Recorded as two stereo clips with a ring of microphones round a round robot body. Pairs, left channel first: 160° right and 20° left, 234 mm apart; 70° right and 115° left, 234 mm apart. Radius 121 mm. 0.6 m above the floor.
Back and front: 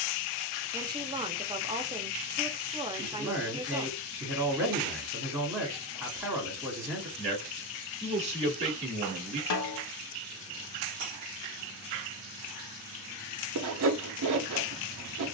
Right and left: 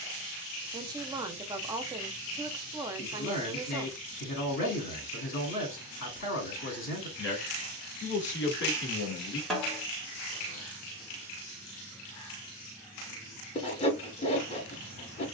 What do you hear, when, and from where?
0.7 s a woman speaking: 65° left, 0.6 m
3.0 s a man speaking: 55° right, 1.8 m
7.2 s a man speaking: 35° right, 1.3 m
9.5 s a snare drum: 155° right, 0.9 m
13.6 s sawing: straight ahead, 0.7 m